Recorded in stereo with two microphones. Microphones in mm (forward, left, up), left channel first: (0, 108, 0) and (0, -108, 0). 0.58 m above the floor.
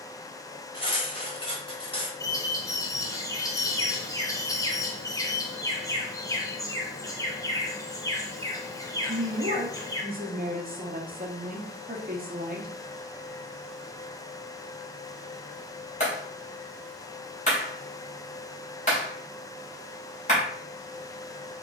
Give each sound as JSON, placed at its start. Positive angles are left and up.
{"t": 0.7, "sound": "cutlery clinking", "side_deg": 25, "distance_m": 1.2}
{"t": 2.2, "sound": "a bird", "side_deg": 15, "distance_m": 0.6}
{"t": 9.0, "sound": "a woman speaking", "side_deg": -40, "distance_m": 0.7}
{"t": 16.0, "sound": "a clap", "side_deg": 35, "distance_m": 1.6}